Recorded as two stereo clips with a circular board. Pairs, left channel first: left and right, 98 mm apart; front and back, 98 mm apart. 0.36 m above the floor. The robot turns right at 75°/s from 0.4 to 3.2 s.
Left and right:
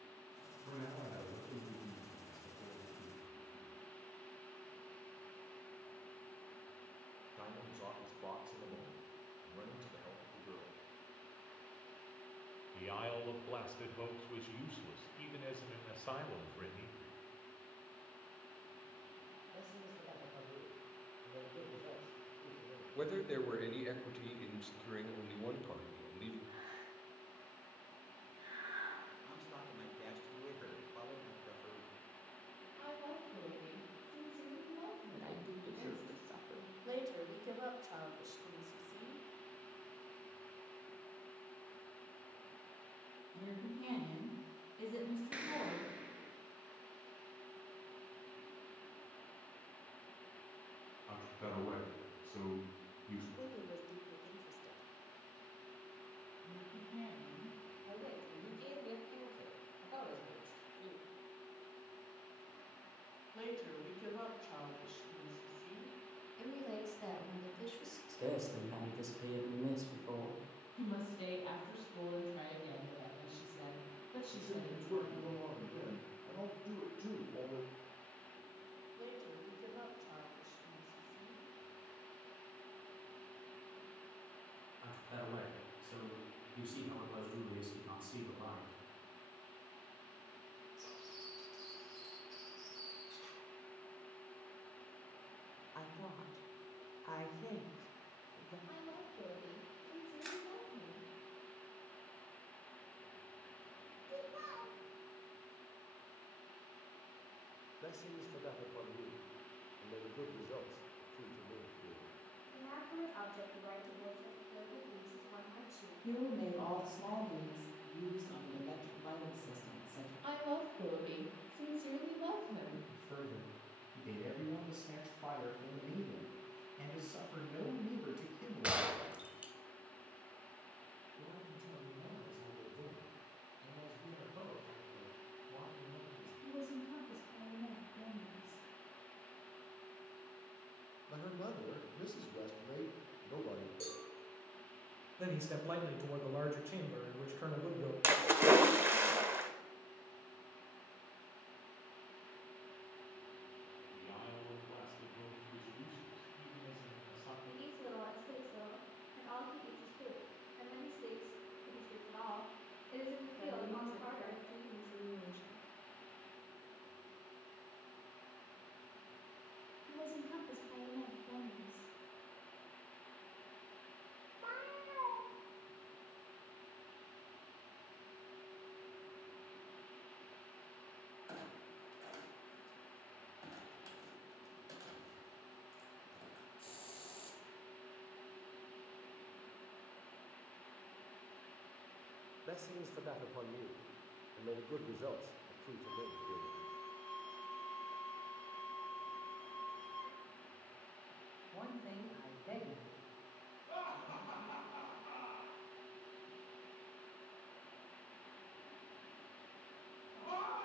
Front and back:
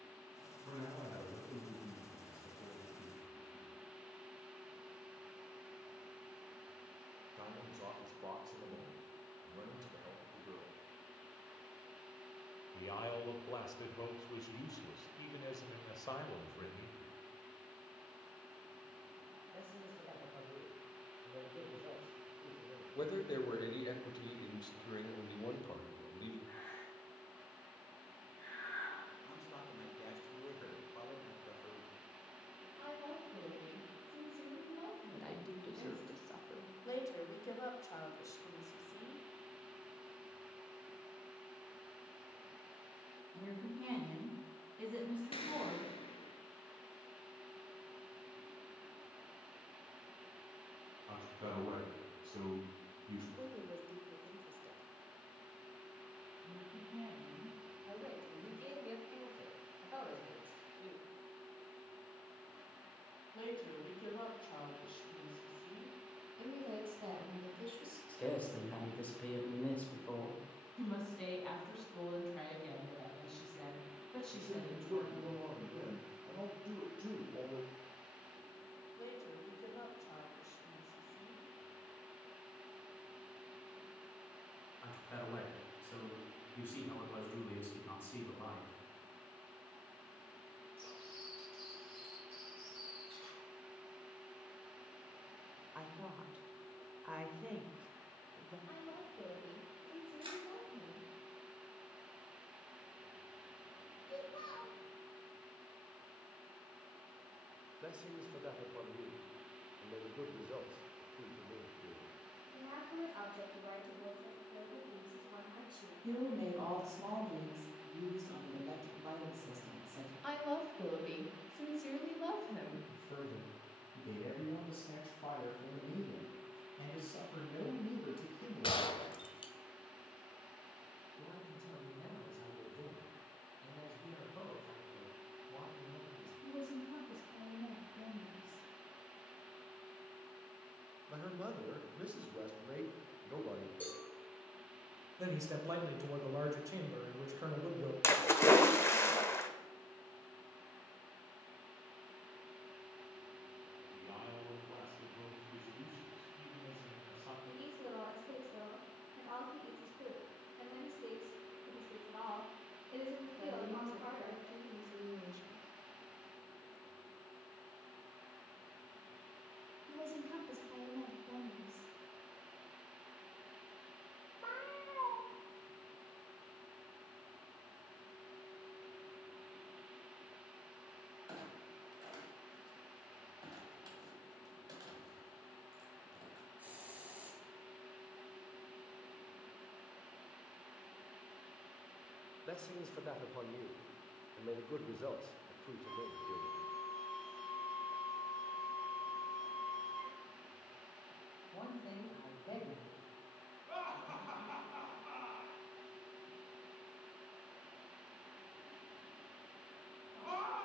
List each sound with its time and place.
0.7 s a man speaking: 125° right, 3 m; by 3.7 s 65° left, 3 m
7.4 s a man speaking: 165° right, 1.2 m
12.7 s a man speaking: 20° left, 1.1 m
19.5 s a man speaking: 120° right, 2 m
22.9 s a man speaking: 10° left, 1.2 m
26.5 s breathing: 65° right, 2.5 m
29.2 s a man speaking: straight ahead, 1.4 m
32.8 s a woman speaking: 155° right, 2.5 m
35.1 s a woman speaking: 75° right, 0.9 m
36.9 s a woman speaking: 45° right, 1.6 m
43.3 s a woman speaking: 105° left, 3 m
45.3 s an explosion: 15° right, 0.9 m
51.1 s a man speaking: 160° left, 3 m
53.3 s a woman speaking: 120° left, 1.0 m
56.4 s a woman speaking: 135° right, 2.5 m
57.9 s a man speaking: 110° right, 2 m
63.3 s a woman speaking: 10° left, 2.5 m
66.4 s a woman speaking: 175° left, 2.5 m
68.1 s a man speaking: 65° right, 1.8 m
70.8 s a woman speaking: 85° left, 3.5 m
74.3 s a man speaking: 160° right, 2.5 m
79.0 s a woman speaking: 50° right, 2 m
84.8 s a man speaking: 65° right, 3.5 m
90.8 s cutlery clinking: 175° right, 4.5 m
95.8 s a woman speaking: 110° left, 1.0 m
98.7 s a woman speaking: 55° left, 1.7 m
100.2 s a camera shutter: 175° left, 1.9 m
104.1 s a child speaking: 30° right, 2 m
107.8 s a man speaking: 110° left, 1.0 m
112.5 s a woman speaking: 150° left, 2.5 m
116.0 s a woman speaking: 125° left, 3.5 m
120.2 s a woman speaking: 85° right, 2.0 m
122.9 s a man speaking: 10° right, 2.5 m
128.6 s a gunshot: 15° right, 0.7 m
131.2 s a man speaking: 80° right, 3 m
136.4 s a woman speaking: 145° left, 4 m
141.1 s a man speaking: 105° left, 1.4 m
143.8 s a cowbell: 75° left, 4.5 m
145.2 s a man speaking: 145° right, 1.2 m
148.0 s a splash: 40° right, 0.8 m
153.9 s a man speaking: 115° left, 3 m
157.4 s a woman speaking: 165° left, 4 m
163.4 s a woman speaking: 145° left, 1.6 m
169.9 s a woman speaking: 140° left, 1.4 m
174.4 s a cat meowing: 70° right, 3.5 m
181.3 s a clunk: 140° right, 1.8 m
186.6 s a hiss: 105° left, 1.2 m
192.5 s a man speaking: 65° right, 0.9 m
195.8 s a flute: 170° left, 4 m
201.5 s a man speaking: 20° left, 1.8 m
203.7 s laughter: 95° left, 3.5 m